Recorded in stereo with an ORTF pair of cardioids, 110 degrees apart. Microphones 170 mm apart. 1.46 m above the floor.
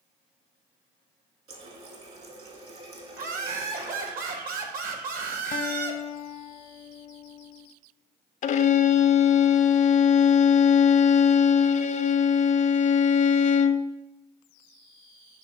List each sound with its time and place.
1.5 s a running tap: 40° right, 1.6 m
3.1 s laughter: 60° right, 1.6 m
5.5 s a guitar: 60° left, 0.6 m
8.4 s a violin: 50° left, 0.5 m